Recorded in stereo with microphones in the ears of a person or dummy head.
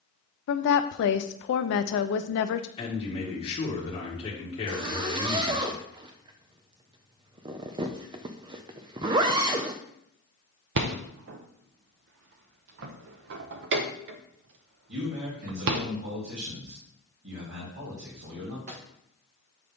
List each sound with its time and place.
0.5 s a woman speaking: 55° left (ahead or behind), 0.5 m
2.8 s a man speaking: 25° left (ahead or behind), 1.5 m
4.7 s a zipper: 25° right (ahead or behind), 0.5 m
10.8 s a rattle: 60° right (ahead or behind), 0.6 m
14.9 s a man speaking: 75° right (ahead or behind), 2.5 m
18.7 s a microwave: 35° right (ahead or behind), 0.9 m